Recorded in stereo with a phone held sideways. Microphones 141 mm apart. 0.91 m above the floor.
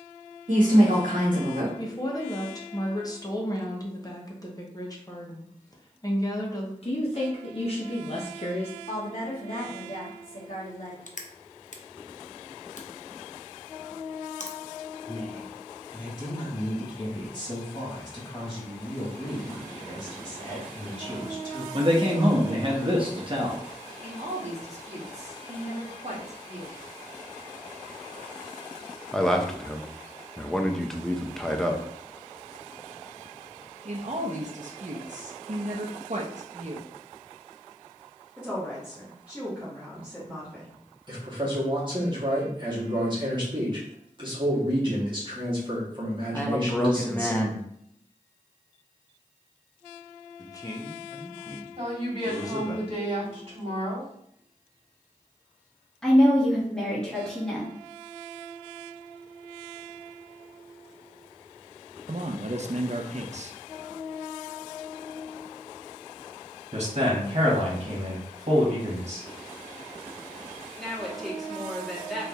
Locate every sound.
0.5 s a woman speaking: 70° right (ahead or behind), 0.9 m
1.8 s a woman speaking: 25° left (ahead or behind), 0.9 m
6.8 s a woman speaking: 45° left (ahead or behind), 0.8 m
8.9 s a woman speaking: 75° left (ahead or behind), 1.3 m
11.1 s crushing: 60° left (ahead or behind), 0.5 m
15.1 s a woman speaking: 30° left (ahead or behind), 2.5 m
21.7 s a man speaking: 40° right (ahead or behind), 0.7 m
24.0 s a woman speaking: 50° right (ahead or behind), 1.3 m
29.1 s a man speaking: 5° left (ahead or behind), 0.6 m
33.9 s a woman speaking: 60° right (ahead or behind), 0.5 m
38.4 s a woman speaking: 5° right (ahead or behind), 2.0 m
41.1 s a man speaking: 35° right (ahead or behind), 1.6 m
46.3 s a man speaking: 15° left (ahead or behind), 0.8 m
50.4 s a man speaking: 25° left (ahead or behind), 0.8 m
51.8 s a woman speaking: 45° right (ahead or behind), 2 m
56.0 s a woman speaking: 5° left (ahead or behind), 1.2 m
62.1 s a man speaking: 55° right (ahead or behind), 0.5 m
66.7 s a man speaking: 50° right (ahead or behind), 1.2 m
70.8 s a woman speaking: centre (ahead or behind), 1.4 m